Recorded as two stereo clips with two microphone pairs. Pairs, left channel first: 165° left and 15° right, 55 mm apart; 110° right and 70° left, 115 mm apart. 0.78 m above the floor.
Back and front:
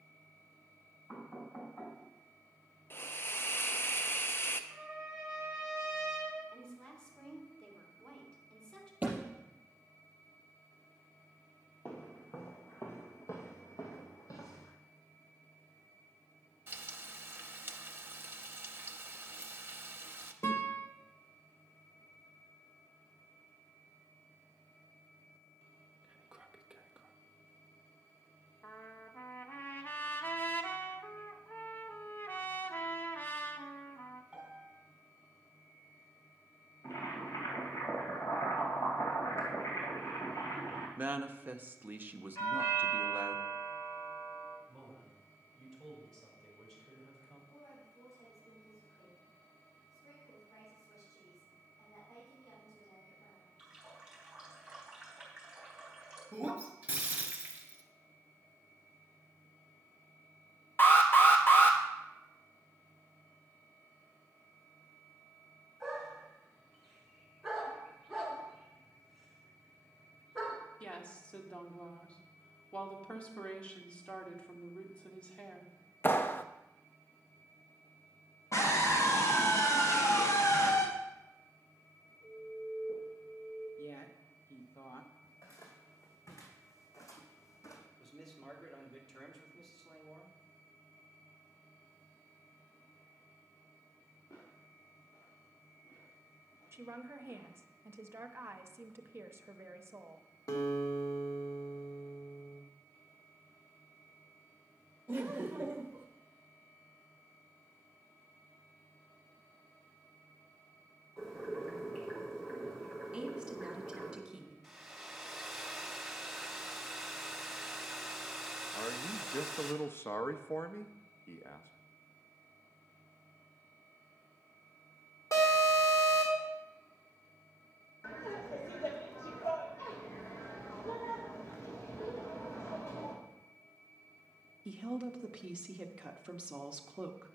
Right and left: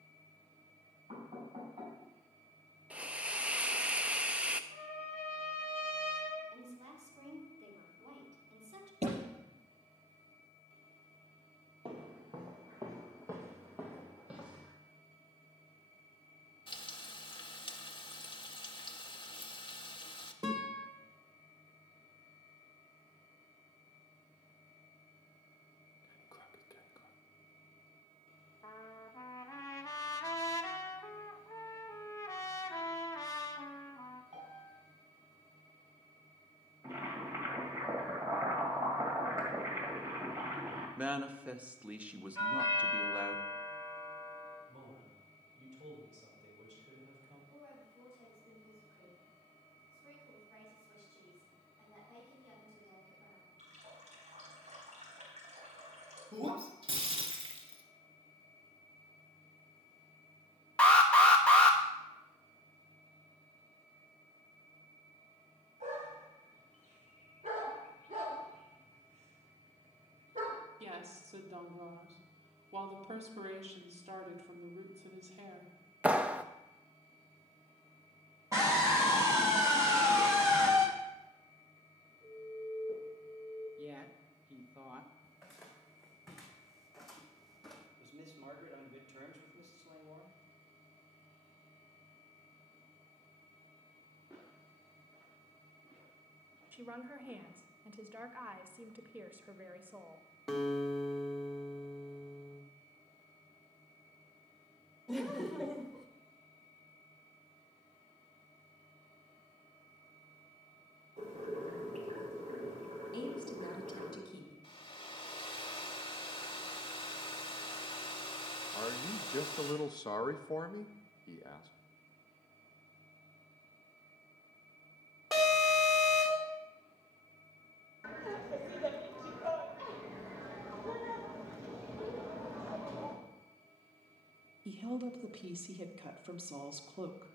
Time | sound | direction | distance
1.1 | knocking | 110° left | 6 m
2.9 | a hiss | 145° left | 0.6 m
4.7 | a trumpet | 55° left | 2.5 m
6.5 | a woman speaking | 85° left | 2.5 m
9.0 | a thud | 50° left | 3 m
11.8 | footsteps | 105° left | 1.7 m
16.7 | frying | 65° right | 0.7 m
20.4 | a guitar | 125° left | 1.7 m
26.0 | whispering | 80° right | 0.8 m
28.6 | a trumpet | 165° right | 0.8 m
34.3 | a piano | 60° left | 4 m
36.8 | boiling | 135° left | 2.5 m
41.0 | a woman speaking | straight ahead | 0.6 m
42.4 | a doorbell | 130° left | 5.5 m
44.7 | a man speaking | 80° left | 4.5 m
47.5 | a woman speaking | 140° left | 5.5 m
53.6 | a running tap | 65° left | 4 m
56.3 | breaking glass | 40° left | 1.4 m
60.8 | an alarm | 175° left | 1.2 m
65.8 | a dog barking | 70° left | 3.5 m
70.8 | a woman speaking | 95° left | 1.6 m
76.0 | a clap | 140° left | 0.5 m
78.5 | a scream | 135° left | 3.5 m
82.2 | an alarm | 160° left | 5 m
83.8 | a woman speaking | 140° left | 1.1 m
85.2 | footsteps | 160° left | 3 m
88.0 | a man speaking | 80° left | 2 m
94.3 | footsteps | 140° left | 5 m
96.7 | a woman speaking | straight ahead | 0.8 m
100.5 | a guitar | 160° left | 1.0 m
105.1 | laughter | 20° right | 0.8 m
111.2 | boiling | 80° left | 4 m
113.1 | a woman speaking | 85° right | 1.4 m
114.6 | a hair dryer | 95° right | 1.4 m
118.7 | a man speaking | 160° right | 0.6 m
125.3 | an alarm | 155° left | 3 m
128.0 | laughter | 135° left | 1.8 m
134.7 | a woman speaking | 45° left | 0.8 m